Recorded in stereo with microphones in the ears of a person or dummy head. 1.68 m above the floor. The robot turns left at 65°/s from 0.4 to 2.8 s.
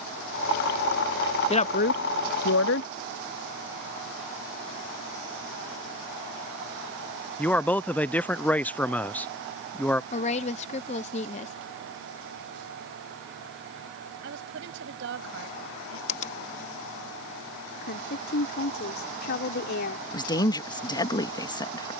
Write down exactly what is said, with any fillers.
Get up, Ruth. You ordered? You are both of a different race from us. You are arrayed with scrupulous neatness. I was put into the dog cart. Had fifteen consoles, traveled the air. It was dangerous, deadly, they said.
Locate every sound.
1.5 s a woman speaking: 25° left (ahead or behind); by 2.9 s 70° left (ahead or behind)
7.4 s a man speaking: 10° left (ahead or behind)
10.1 s a woman speaking: 40° left (ahead or behind)
14.2 s a woman speaking: 75° right (ahead or behind)
16.1 s a finger snap: 45° left (ahead or behind)
17.8 s a woman speaking: 55° left (ahead or behind)
20.1 s a woman speaking: 20° left (ahead or behind)